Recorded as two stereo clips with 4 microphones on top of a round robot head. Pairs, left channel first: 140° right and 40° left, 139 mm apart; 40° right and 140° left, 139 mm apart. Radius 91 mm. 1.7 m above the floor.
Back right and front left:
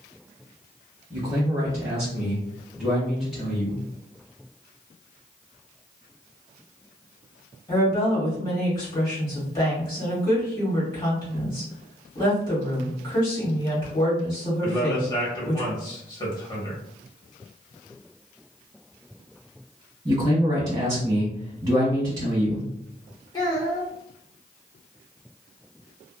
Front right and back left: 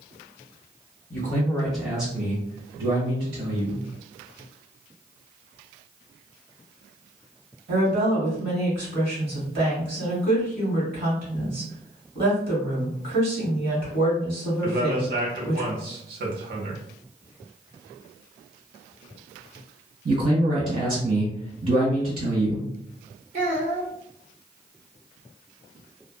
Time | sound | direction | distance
1.1 | a man speaking | 25° right | 0.6 m
7.7 | a woman speaking | 160° left | 1.6 m
14.6 | a man speaking | 160° left | 1.0 m
20.1 | a man speaking | 105° left | 1.8 m
23.3 | a child speaking | 165° left | 0.7 m